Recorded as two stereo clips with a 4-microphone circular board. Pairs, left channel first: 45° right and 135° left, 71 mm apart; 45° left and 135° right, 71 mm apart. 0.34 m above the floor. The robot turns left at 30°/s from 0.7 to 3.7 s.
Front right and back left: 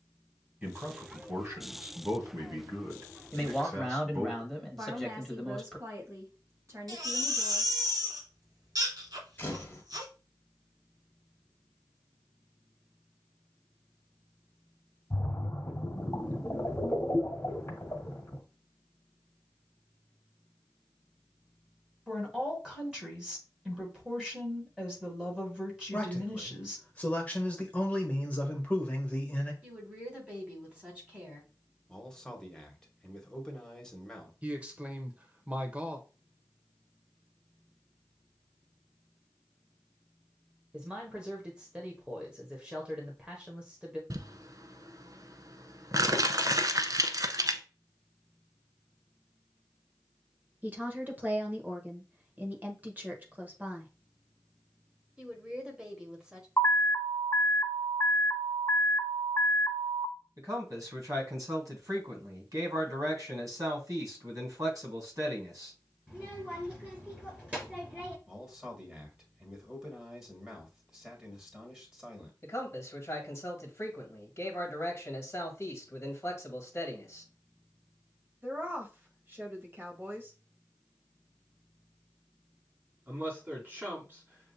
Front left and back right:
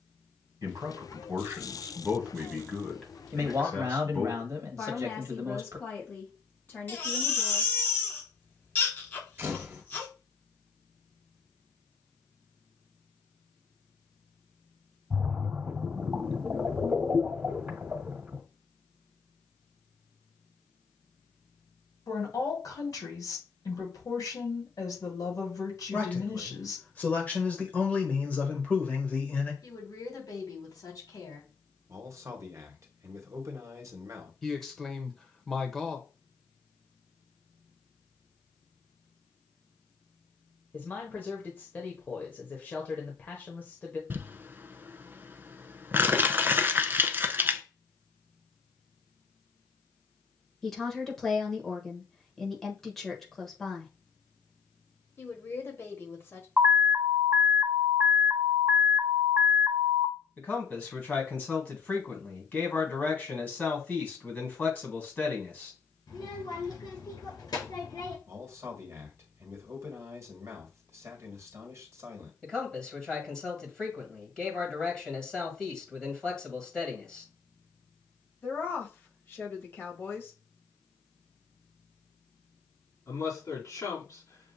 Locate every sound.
0.6 s a man speaking: 160° right, 2 m; by 4.3 s 110° left, 2 m
3.3 s a man speaking: 120° right, 1.4 m; by 5.8 s 130° right, 1.4 m
4.8 s a woman speaking: 100° left, 1.7 m
6.9 s a baby crying: 110° left, 1.6 m
9.4 s a camera shutter: 90° right, 1.3 m
15.1 s a splash: 75° right, 1.8 m
22.1 s a woman speaking: 60° left, 2 m
25.9 s a man speaking: 5° left, 1.3 m
29.6 s a woman speaking: 60° left, 2 m
31.9 s a man speaking: 120° right, 1.1 m
34.4 s a man speaking: 125° left, 0.8 m
40.7 s a man speaking: 75° left, 1.0 m
44.1 s crumpling: 170° left, 0.5 m
50.6 s a woman speaking: 125° left, 1.1 m
55.2 s a woman speaking: 65° left, 1.2 m
56.6 s an alarm: 90° right, 1.0 m
60.4 s a man speaking: 110° left, 2 m
66.1 s a child speaking: 65° left, 2.5 m
68.3 s a man speaking: 145° right, 1.6 m
72.4 s a man speaking: 30° right, 1.4 m
78.4 s a woman speaking: 90° left, 1.6 m
83.1 s a man speaking: 80° left, 3 m